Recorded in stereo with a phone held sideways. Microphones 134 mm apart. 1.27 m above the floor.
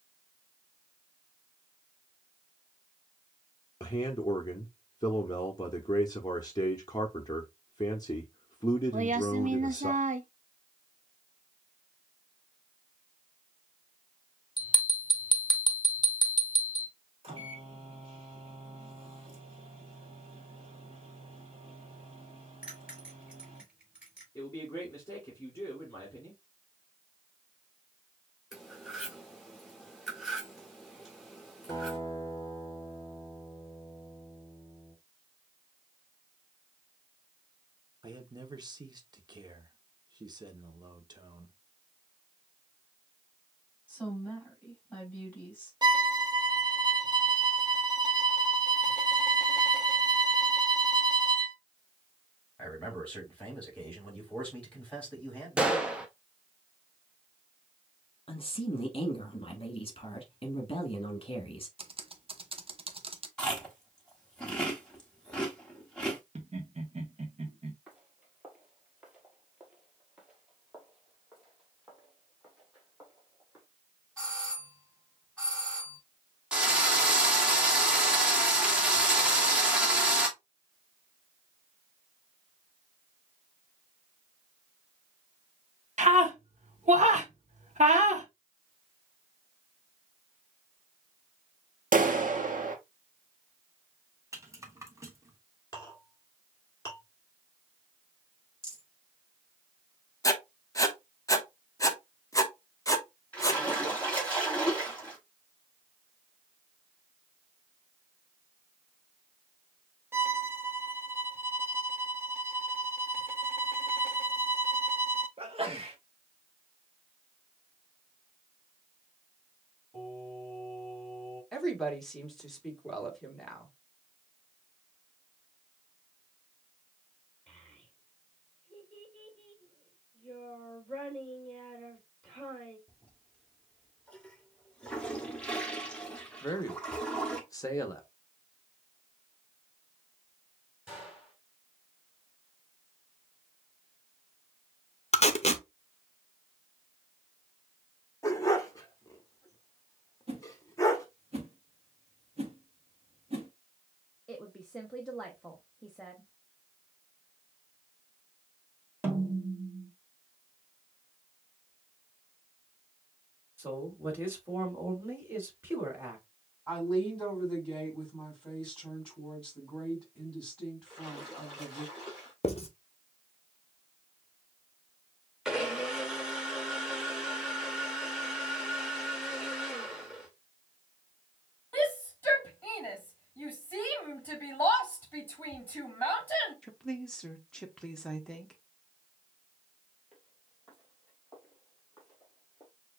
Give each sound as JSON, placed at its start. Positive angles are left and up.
{"t": 3.8, "sound": "a man speaking", "side_deg": 30, "distance_m": 0.6}
{"t": 8.9, "sound": "a woman speaking", "side_deg": -70, "distance_m": 0.6}
{"t": 14.6, "sound": "a bell", "side_deg": 35, "distance_m": 1.0}
{"t": 17.2, "sound": "a microwave", "side_deg": -45, "distance_m": 1.5}
{"t": 22.6, "sound": "a bell", "side_deg": -10, "distance_m": 4.0}
{"t": 24.4, "sound": "a man speaking", "side_deg": 20, "distance_m": 2.5}
{"t": 28.5, "sound": "cutlery clinking", "side_deg": -5, "distance_m": 3.0}
{"t": 31.7, "sound": "a guitar", "side_deg": 20, "distance_m": 3.0}
{"t": 38.0, "sound": "a man speaking", "side_deg": -30, "distance_m": 0.8}
{"t": 43.9, "sound": "a woman speaking", "side_deg": 10, "distance_m": 3.5}
{"t": 45.8, "sound": "a violin", "side_deg": -35, "distance_m": 0.9}
{"t": 52.6, "sound": "a man speaking", "side_deg": 10, "distance_m": 3.0}
{"t": 55.6, "sound": "a gunshot", "side_deg": -10, "distance_m": 0.9}
{"t": 58.3, "sound": "a woman speaking", "side_deg": 45, "distance_m": 1.3}
{"t": 61.8, "sound": "typing on a keyboard", "side_deg": -45, "distance_m": 0.6}
{"t": 63.4, "sound": "chewing", "side_deg": 5, "distance_m": 1.5}
{"t": 66.3, "sound": "laughter", "side_deg": -55, "distance_m": 1.2}
{"t": 67.9, "sound": "footsteps", "side_deg": -10, "distance_m": 1.3}
{"t": 74.2, "sound": "a doorbell", "side_deg": 10, "distance_m": 4.0}
{"t": 76.5, "sound": "a drill", "side_deg": -5, "distance_m": 1.8}
{"t": 86.0, "sound": "a scream", "side_deg": -60, "distance_m": 1.2}
{"t": 91.9, "sound": "a clap", "side_deg": -80, "distance_m": 1.0}
{"t": 94.3, "sound": "a rattle", "side_deg": -20, "distance_m": 1.0}
{"t": 95.7, "sound": "a clink", "side_deg": 25, "distance_m": 2.5}
{"t": 98.6, "sound": "a rattle", "side_deg": 5, "distance_m": 3.5}
{"t": 100.2, "sound": "writing", "side_deg": 25, "distance_m": 0.7}
{"t": 103.3, "sound": "a splash", "side_deg": 10, "distance_m": 4.0}
{"t": 110.1, "sound": "a violin", "side_deg": -15, "distance_m": 0.5}
{"t": 115.4, "sound": "a sneeze", "side_deg": -45, "distance_m": 1.1}
{"t": 119.9, "sound": "singing", "side_deg": -5, "distance_m": 4.0}
{"t": 121.5, "sound": "a woman speaking", "side_deg": 0, "distance_m": 1.4}
{"t": 127.5, "sound": "a child speaking", "side_deg": 5, "distance_m": 2.5}
{"t": 132.9, "sound": "a toilet flushing", "side_deg": 5, "distance_m": 0.8}
{"t": 136.4, "sound": "a man speaking", "side_deg": 25, "distance_m": 0.9}
{"t": 140.9, "sound": "a gunshot", "side_deg": -5, "distance_m": 4.5}
{"t": 145.1, "sound": "tape being pulled", "side_deg": 55, "distance_m": 0.6}
{"t": 148.2, "sound": "a dog barking", "side_deg": 25, "distance_m": 0.8}
{"t": 150.3, "sound": "a whoosh", "side_deg": -50, "distance_m": 1.4}
{"t": 154.3, "sound": "a woman speaking", "side_deg": 5, "distance_m": 0.7}
{"t": 159.0, "sound": "a snare drum", "side_deg": -15, "distance_m": 1.2}
{"t": 163.6, "sound": "a man speaking", "side_deg": -15, "distance_m": 2.0}
{"t": 166.7, "sound": "a woman speaking", "side_deg": 10, "distance_m": 4.0}
{"t": 170.9, "sound": "a splash", "side_deg": -5, "distance_m": 3.0}
{"t": 172.4, "sound": "writing", "side_deg": 50, "distance_m": 0.6}
{"t": 175.4, "sound": "a blender", "side_deg": -5, "distance_m": 1.3}
{"t": 181.7, "sound": "a shout", "side_deg": 15, "distance_m": 3.0}
{"t": 186.6, "sound": "a woman speaking", "side_deg": 5, "distance_m": 0.7}
{"t": 190.1, "sound": "footsteps", "side_deg": 5, "distance_m": 2.0}